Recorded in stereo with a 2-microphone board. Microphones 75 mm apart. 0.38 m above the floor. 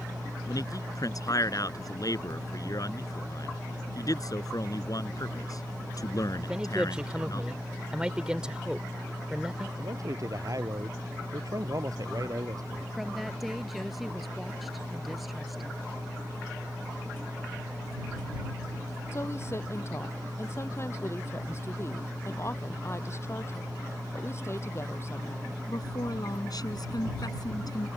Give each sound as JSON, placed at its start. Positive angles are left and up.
{"t": 0.5, "sound": "a man speaking", "side_deg": 55}
{"t": 6.4, "sound": "a man speaking", "side_deg": -15}
{"t": 9.8, "sound": "a man speaking", "side_deg": -55}
{"t": 13.0, "sound": "a woman speaking", "side_deg": 0}
{"t": 19.1, "sound": "a woman speaking", "side_deg": 35}
{"t": 25.7, "sound": "a woman speaking", "side_deg": 65}